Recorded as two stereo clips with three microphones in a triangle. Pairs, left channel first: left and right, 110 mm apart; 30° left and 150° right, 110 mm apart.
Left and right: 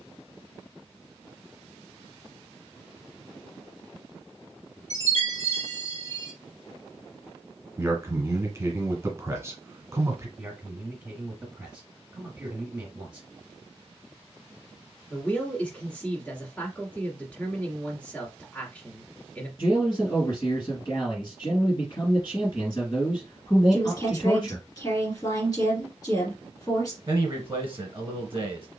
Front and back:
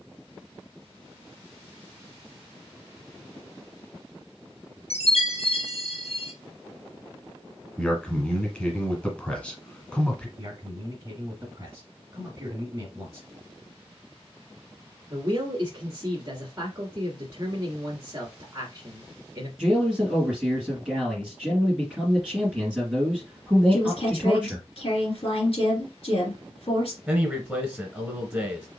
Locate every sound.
4.9 s a chime: 35° left, 3 m
7.8 s a man speaking: 45° right, 1.4 m
10.4 s a man speaking: 145° right, 1.6 m
15.1 s a man speaking: 160° left, 1.3 m
19.6 s a man speaking: 130° left, 2.0 m
23.7 s a woman speaking: 40° left, 3 m
27.1 s a man speaking: 70° right, 1.2 m